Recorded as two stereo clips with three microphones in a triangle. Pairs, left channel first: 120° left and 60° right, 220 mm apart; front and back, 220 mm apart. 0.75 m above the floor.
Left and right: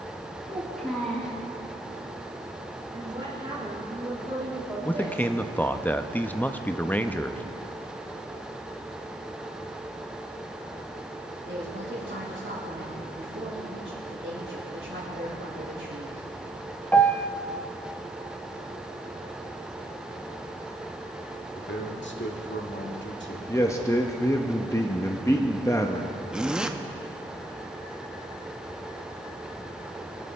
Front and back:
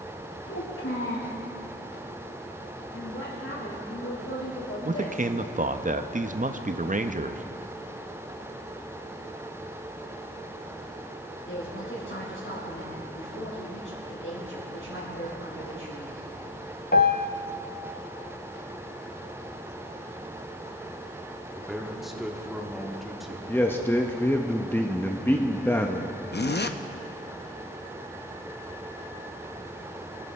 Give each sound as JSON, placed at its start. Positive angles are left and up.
{"t": 0.5, "sound": "a child speaking", "azimuth_deg": 30, "distance_m": 6.0}
{"t": 2.9, "sound": "a woman speaking", "azimuth_deg": 5, "distance_m": 1.8}
{"t": 4.8, "sound": "a man speaking", "azimuth_deg": -160, "distance_m": 0.6}
{"t": 11.5, "sound": "a woman speaking", "azimuth_deg": -20, "distance_m": 3.5}
{"t": 16.9, "sound": "a piano", "azimuth_deg": 40, "distance_m": 0.6}
{"t": 21.6, "sound": "a man speaking", "azimuth_deg": 90, "distance_m": 1.5}
{"t": 23.5, "sound": "a man speaking", "azimuth_deg": 65, "distance_m": 0.7}
{"t": 26.3, "sound": "a zipper", "azimuth_deg": 25, "distance_m": 0.6}